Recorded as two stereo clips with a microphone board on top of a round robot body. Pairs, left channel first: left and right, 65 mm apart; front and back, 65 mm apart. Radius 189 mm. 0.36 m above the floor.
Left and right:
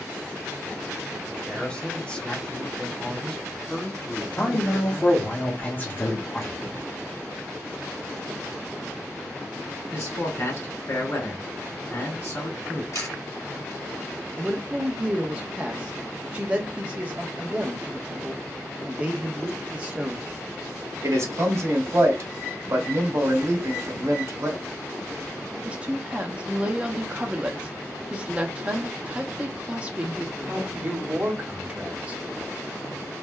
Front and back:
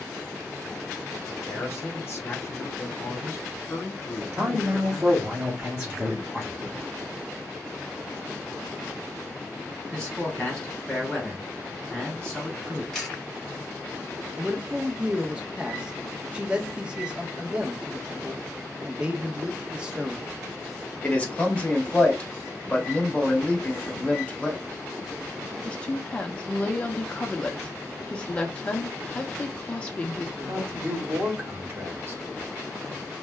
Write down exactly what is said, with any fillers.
Garrison snapped with their arms, hurried through. Party now for a while past third party. This forecast fair weather, and so it proved. When the full year was past, she led Theseus up again to the temple, and bade him lift the stone. It is clumsy in flight, but nimble in leaping from limb to limb. His two hands lay on the coverlet, his left hand tightly clasping his proud new war contract.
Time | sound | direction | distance
1.3 | a man speaking | 25° left | 1.5 m
4.2 | a man speaking | 120° left | 1.2 m
9.9 | a man speaking | 70° left | 2.5 m
12.9 | a camera shutter | 80° left | 1.9 m
14.4 | a man speaking | 130° right | 0.8 m
21.0 | a man speaking | 65° right | 1.4 m
25.6 | a woman speaking | 50° right | 0.8 m
30.4 | a man speaking | 150° right | 1.4 m